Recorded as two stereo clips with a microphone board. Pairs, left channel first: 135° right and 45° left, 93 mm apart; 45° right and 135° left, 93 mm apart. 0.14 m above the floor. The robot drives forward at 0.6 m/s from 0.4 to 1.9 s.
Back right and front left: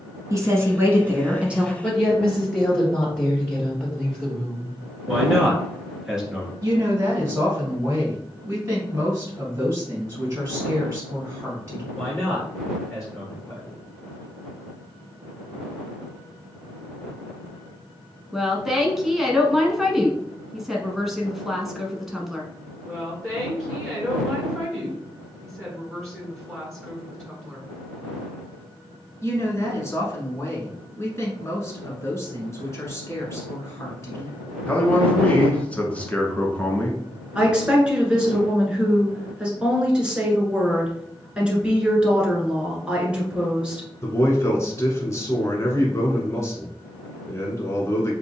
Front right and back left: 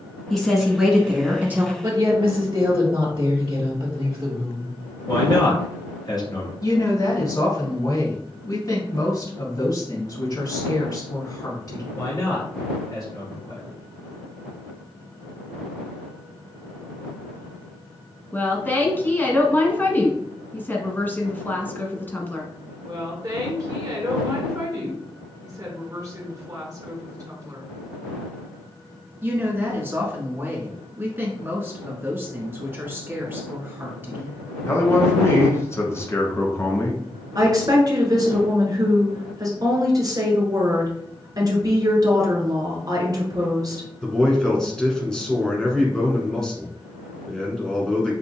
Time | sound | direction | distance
0.3 | a woman speaking | 40° left | 1.3 m
1.8 | a woman speaking | 140° left | 2.5 m
5.1 | a man speaking | 35° right | 1.6 m
6.6 | a woman speaking | 10° right | 2.5 m
11.9 | a man speaking | 50° right | 2 m
18.3 | a woman speaking | 35° right | 1.0 m
22.9 | a woman speaking | 140° left | 2.0 m
29.2 | a woman speaking | 175° right | 1.5 m
34.7 | a man speaking | 75° right | 1.2 m
37.4 | a woman speaking | 120° left | 1.5 m
44.0 | a man speaking | 120° right | 1.4 m